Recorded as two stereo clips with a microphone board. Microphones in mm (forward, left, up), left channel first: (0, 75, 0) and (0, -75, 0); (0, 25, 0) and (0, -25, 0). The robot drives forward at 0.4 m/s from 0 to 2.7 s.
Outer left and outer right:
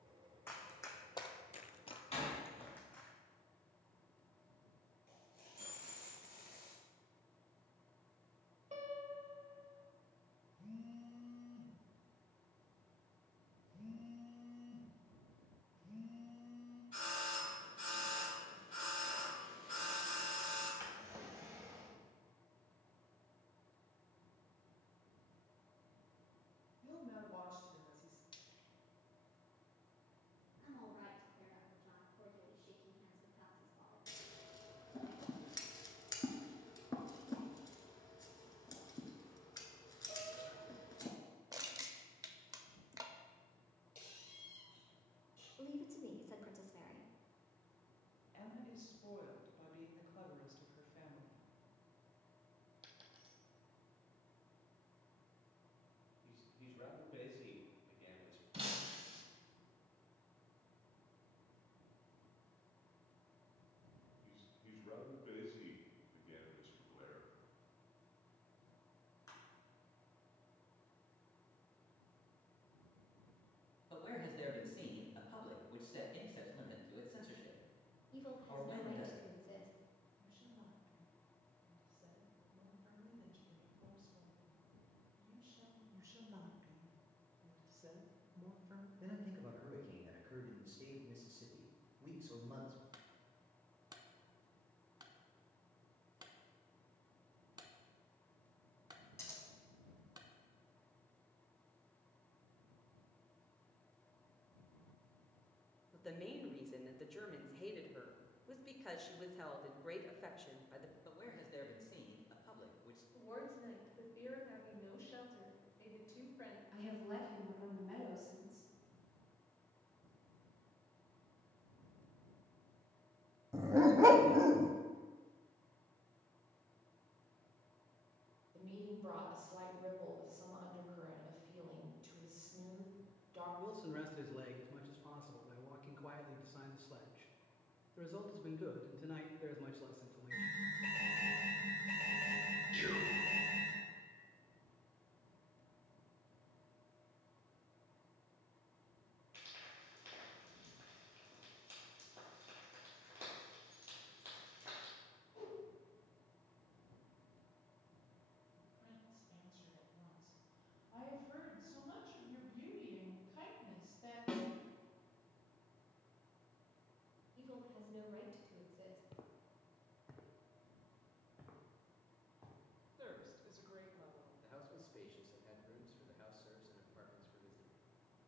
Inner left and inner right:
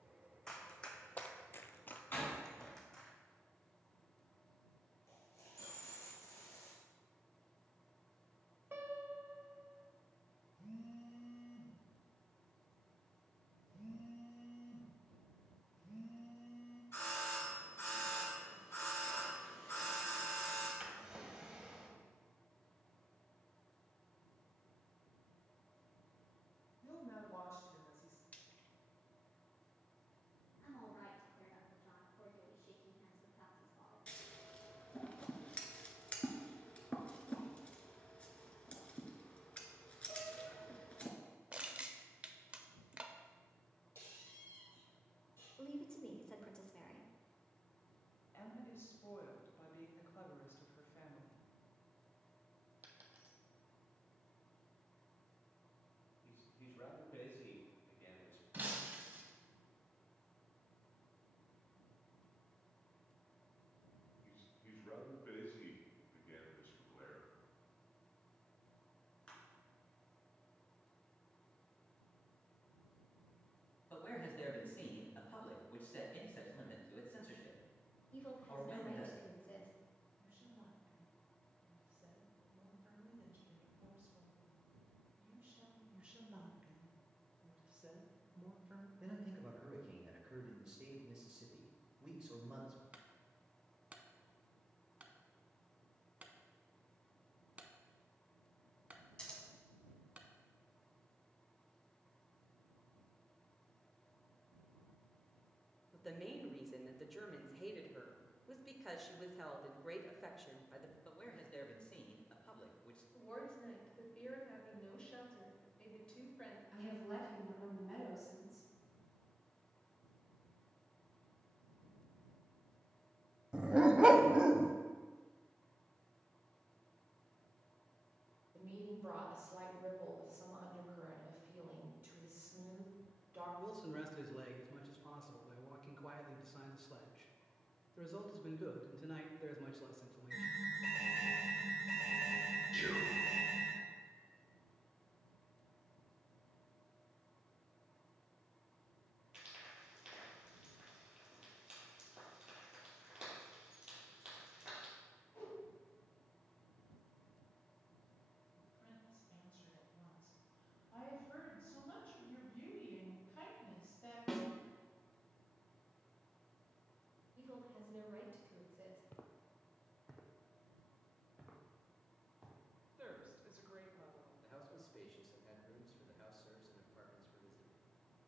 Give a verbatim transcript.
You'll know Washington as he's... I'm all right, declared Doctor John, cordially shaking hands with Patsy's father. Leave it to me, said Princess Mary. Emma is spoiled by being the cleverest of her family. He's, he's rather busy, began Mister He's, he's rather busy, began Mister Blair. But where has there been seen a public which set any such limit to its censorship? Evil has or no right has... to exist. You shall not, then. I've said it more firmly than she can be forspoken. You shall, you shall not, Ben. I've said it more firmly. Then I think about a hurricane that occurred in the state of Mississippi, weeks or months. The main reason that the Germans hated her was because she was held in great affection by the... But where has there been seen a public which... Towards night, the fear of having no shelter made the two friends... I have let him roam the meadow since... The meeting brought a slight ripple of some undercurrent of feeling to his smooth, dark... Wilson rested his leg as much as possible by walking quietly beside the sledge. The result has been good, and tonight there is much less inflammation. The prince answered at once. I have heard so much of your beauty and kindness that... Evil has no right to exist. Thirst is a great level. The house was spacious and had rooms for the house serfs and apartments for visitors.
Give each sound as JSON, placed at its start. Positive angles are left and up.
{"t": 0.5, "sound": "running footsteps", "side_deg": 15, "distance_m": 1.7}
{"t": 2.1, "sound": "a door slam", "side_deg": 40, "distance_m": 2.0}
{"t": 5.1, "sound": "a dropped coin", "side_deg": 85, "distance_m": 1.6}
{"t": 8.7, "sound": "a piano", "side_deg": -50, "distance_m": 0.7}
{"t": 10.6, "sound": "a phone buzzing", "side_deg": -5, "distance_m": 3.0}
{"t": 16.9, "sound": "a doorbell", "side_deg": 60, "distance_m": 3.5}
{"t": 20.8, "sound": "a drawer", "side_deg": -20, "distance_m": 1.1}
{"t": 26.8, "sound": "a woman speaking", "side_deg": 65, "distance_m": 2.5}
{"t": 28.3, "sound": "frying", "side_deg": 30, "distance_m": 0.6}
{"t": 30.6, "sound": "a woman speaking", "side_deg": 65, "distance_m": 2.5}
{"t": 34.1, "sound": "scissors", "side_deg": 25, "distance_m": 0.9}
{"t": 40.1, "sound": "a piano", "side_deg": 45, "distance_m": 3.0}
{"t": 41.5, "sound": "crushing", "side_deg": -25, "distance_m": 0.5}
{"t": 44.0, "sound": "a squeak", "side_deg": 65, "distance_m": 3.0}
{"t": 45.6, "sound": "a woman speaking", "side_deg": 20, "distance_m": 0.9}
{"t": 48.3, "sound": "a woman speaking", "side_deg": 55, "distance_m": 1.4}
{"t": 52.8, "sound": "a dropped coin", "side_deg": -35, "distance_m": 1.1}
{"t": 56.2, "sound": "a man speaking", "side_deg": 50, "distance_m": 2.0}
{"t": 58.5, "sound": "breaking glass", "side_deg": -40, "distance_m": 1.0}
{"t": 64.2, "sound": "a man speaking", "side_deg": 45, "distance_m": 2.0}
{"t": 69.3, "sound": "crushing", "side_deg": 20, "distance_m": 2.5}
{"t": 73.9, "sound": "a man speaking", "side_deg": 35, "distance_m": 2.0}
{"t": 78.1, "sound": "a woman speaking", "side_deg": 30, "distance_m": 1.6}
{"t": 80.2, "sound": "a woman speaking", "side_deg": -35, "distance_m": 1.4}
{"t": 85.9, "sound": "a woman speaking", "side_deg": -20, "distance_m": 1.2}
{"t": 89.0, "sound": "a man speaking", "side_deg": -15, "distance_m": 1.3}
{"t": 92.9, "sound": "a clunk", "side_deg": -25, "distance_m": 0.7}
{"t": 99.2, "sound": "scissors", "side_deg": 20, "distance_m": 1.4}
{"t": 105.9, "sound": "a woman speaking", "side_deg": 0, "distance_m": 0.8}
{"t": 111.0, "sound": "a man speaking", "side_deg": 25, "distance_m": 0.9}
{"t": 113.1, "sound": "a woman speaking", "side_deg": 20, "distance_m": 1.8}
{"t": 116.7, "sound": "a woman speaking", "side_deg": 0, "distance_m": 3.0}
{"t": 123.5, "sound": "a dog barking", "side_deg": -20, "distance_m": 0.6}
{"t": 128.5, "sound": "a woman speaking", "side_deg": -35, "distance_m": 1.7}
{"t": 133.6, "sound": "a man speaking", "side_deg": 10, "distance_m": 1.0}
{"t": 140.3, "sound": "an alarm", "side_deg": -10, "distance_m": 1.9}
{"t": 142.7, "sound": "whispering", "side_deg": -10, "distance_m": 1.2}
{"t": 149.3, "sound": "frying", "side_deg": -15, "distance_m": 3.0}
{"t": 155.3, "sound": "a whoosh", "side_deg": 50, "distance_m": 3.0}
{"t": 158.6, "sound": "a woman speaking", "side_deg": 30, "distance_m": 1.9}
{"t": 164.3, "sound": "a snare drum", "side_deg": 5, "distance_m": 0.7}
{"t": 167.3, "sound": "a woman speaking", "side_deg": -40, "distance_m": 1.7}
{"t": 169.1, "sound": "footsteps", "side_deg": 40, "distance_m": 0.6}
{"t": 173.0, "sound": "a woman speaking", "side_deg": -30, "distance_m": 1.0}
{"t": 174.4, "sound": "a man speaking", "side_deg": 5, "distance_m": 1.2}